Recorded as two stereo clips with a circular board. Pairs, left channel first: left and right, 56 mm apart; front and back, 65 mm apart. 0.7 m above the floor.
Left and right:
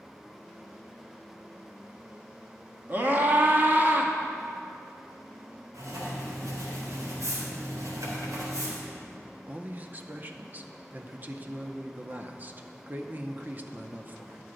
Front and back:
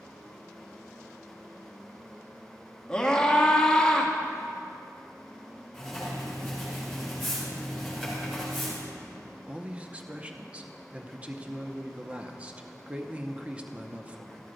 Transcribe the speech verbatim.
All these expressions, and particularly the last, greatly increased my love for him.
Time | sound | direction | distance
2.9 | a scream | 70° right | 1.3 m
5.7 | writing | 95° right | 4 m
9.5 | a man speaking | 120° right | 0.7 m